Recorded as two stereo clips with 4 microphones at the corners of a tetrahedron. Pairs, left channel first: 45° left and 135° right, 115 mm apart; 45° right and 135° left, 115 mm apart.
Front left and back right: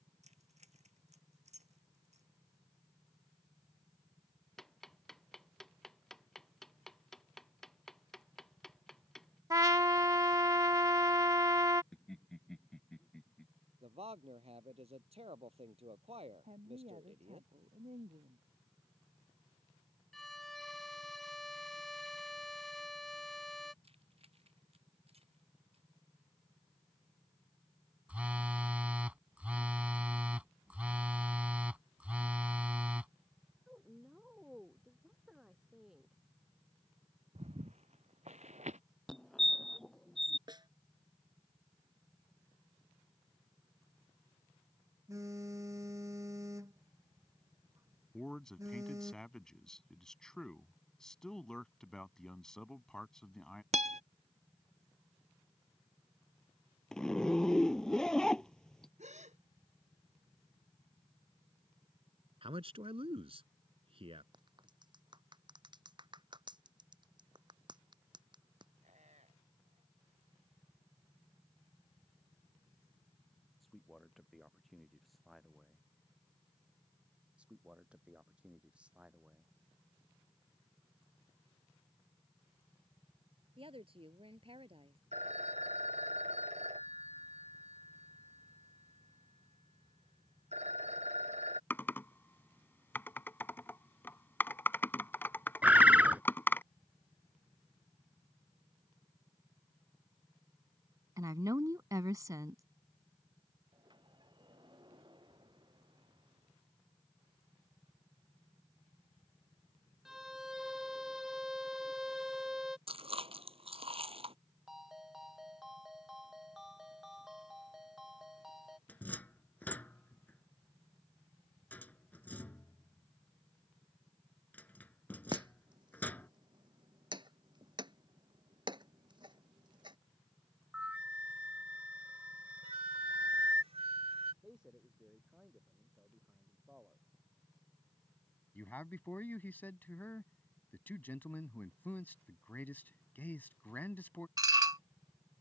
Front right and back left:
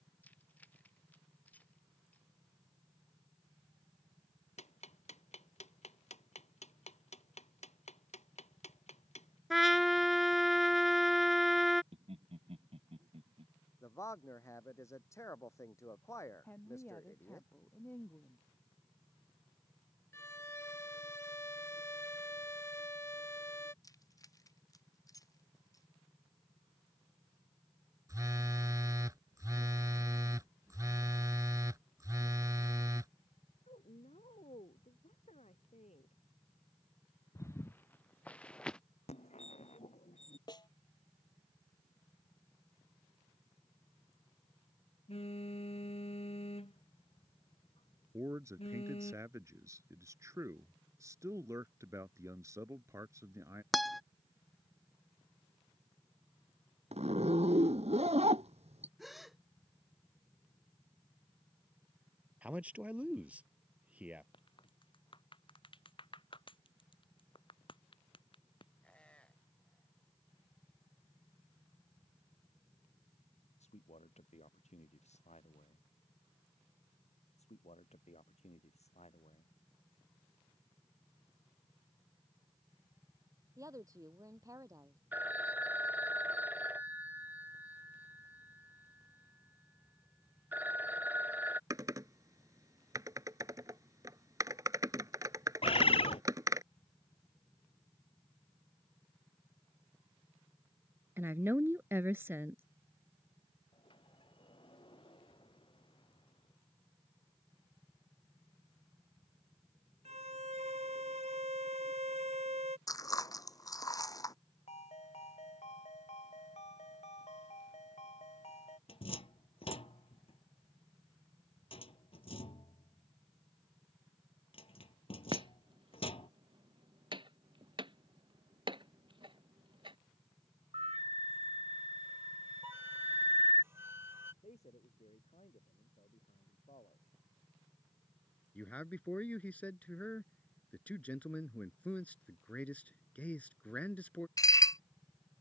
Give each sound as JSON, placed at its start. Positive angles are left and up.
{"t": 0.2, "sound": "keys jangling", "azimuth_deg": -120}
{"t": 4.6, "sound": "ticking", "azimuth_deg": -40}
{"t": 9.5, "sound": "a trumpet", "azimuth_deg": -140}
{"t": 11.9, "sound": "laughter", "azimuth_deg": 130}
{"t": 13.8, "sound": "a man speaking", "azimuth_deg": -110}
{"t": 16.4, "sound": "a woman speaking", "azimuth_deg": -120}
{"t": 20.1, "sound": "a violin", "azimuth_deg": -40}
{"t": 23.8, "sound": "keys jangling", "azimuth_deg": -105}
{"t": 28.1, "sound": "a phone buzzing", "azimuth_deg": 155}
{"t": 33.7, "sound": "a woman speaking", "azimuth_deg": -50}
{"t": 37.4, "sound": "footsteps", "azimuth_deg": -110}
{"t": 39.1, "sound": "a fire alarm", "azimuth_deg": -40}
{"t": 40.5, "sound": "a snare drum", "azimuth_deg": -90}
{"t": 45.1, "sound": "a phone buzzing", "azimuth_deg": -70}
{"t": 48.1, "sound": "a man speaking", "azimuth_deg": 125}
{"t": 53.7, "sound": "a guitar", "azimuth_deg": -135}
{"t": 56.9, "sound": "a zipper", "azimuth_deg": 130}
{"t": 59.0, "sound": "a gasp", "azimuth_deg": -135}
{"t": 62.4, "sound": "a man speaking", "azimuth_deg": -150}
{"t": 64.3, "sound": "a crack", "azimuth_deg": -85}
{"t": 68.8, "sound": "a squeak", "azimuth_deg": -125}
{"t": 73.6, "sound": "a man speaking", "azimuth_deg": -45}
{"t": 77.4, "sound": "a man speaking", "azimuth_deg": -55}
{"t": 83.6, "sound": "a woman speaking", "azimuth_deg": -165}
{"t": 85.1, "sound": "a phone ringing", "azimuth_deg": -150}
{"t": 91.7, "sound": "typing on a keyboard", "azimuth_deg": 105}
{"t": 95.6, "sound": "a bird", "azimuth_deg": -60}
{"t": 101.2, "sound": "a woman speaking", "azimuth_deg": -170}
{"t": 103.7, "sound": "a sliding door", "azimuth_deg": -85}
{"t": 110.0, "sound": "a violin", "azimuth_deg": 140}
{"t": 112.9, "sound": "chewing", "azimuth_deg": -100}
{"t": 114.7, "sound": "a ringtone", "azimuth_deg": -50}
{"t": 118.9, "sound": "a cupboard door", "azimuth_deg": -30}
{"t": 125.3, "sound": "chopping", "azimuth_deg": 180}
{"t": 130.7, "sound": "a flute", "azimuth_deg": 145}
{"t": 132.6, "sound": "a flute", "azimuth_deg": -160}
{"t": 134.4, "sound": "a man speaking", "azimuth_deg": -50}
{"t": 138.6, "sound": "a man speaking", "azimuth_deg": 5}
{"t": 144.4, "sound": "dishes clattering", "azimuth_deg": -90}